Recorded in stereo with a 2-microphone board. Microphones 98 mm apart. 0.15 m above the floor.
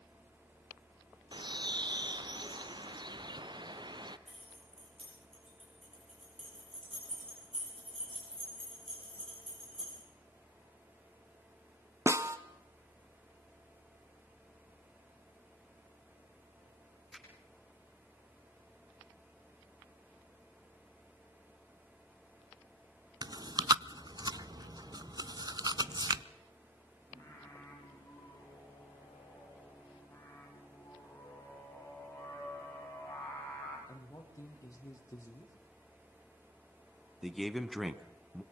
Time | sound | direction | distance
1.3 | a bird | 50° right (ahead or behind) | 1.0 m
4.3 | keys jangling | 70° right (ahead or behind) | 8 m
12.1 | a snare drum | 30° right (ahead or behind) | 0.9 m
17.1 | a finger snap | 5° right (ahead or behind) | 7 m
23.2 | chewing | 45° right (ahead or behind) | 0.6 m
27.1 | singing | 15° left (ahead or behind) | 9 m
33.9 | a man speaking | 35° left (ahead or behind) | 4.5 m
37.2 | a man speaking | 5° right (ahead or behind) | 1.0 m